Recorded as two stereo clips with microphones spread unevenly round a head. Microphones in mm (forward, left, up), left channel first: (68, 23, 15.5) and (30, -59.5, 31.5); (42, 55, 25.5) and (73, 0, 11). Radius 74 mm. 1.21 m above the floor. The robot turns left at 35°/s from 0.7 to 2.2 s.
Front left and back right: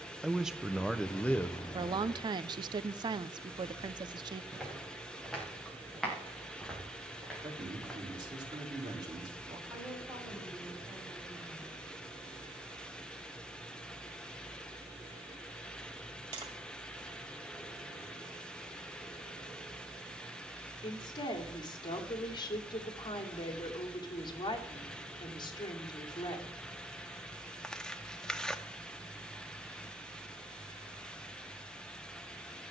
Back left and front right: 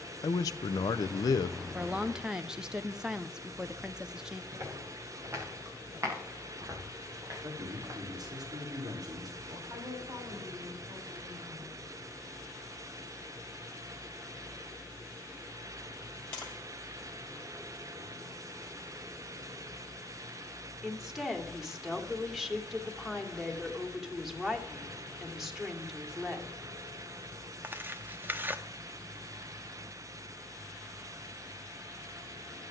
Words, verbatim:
I wish Bernard had lived. For a long time she stood in silence before the princess's chamber. Record Previous History of Inventions. Ohio Quality Report Denied. Instead, he stealthily shifted the pine dagger over to his right hand and the string to his left.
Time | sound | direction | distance
0.2 | a man speaking | 155° left | 0.5 m
1.7 | a woman speaking | 100° right | 0.6 m
4.5 | footsteps | 20° right | 9 m
7.4 | a man speaking | 75° right | 3.5 m
9.7 | a woman speaking | 40° right | 6.5 m
16.3 | tapping | 175° right | 1.5 m
20.8 | a woman speaking | 25° left | 2.5 m
27.6 | tearing paper | 35° right | 0.7 m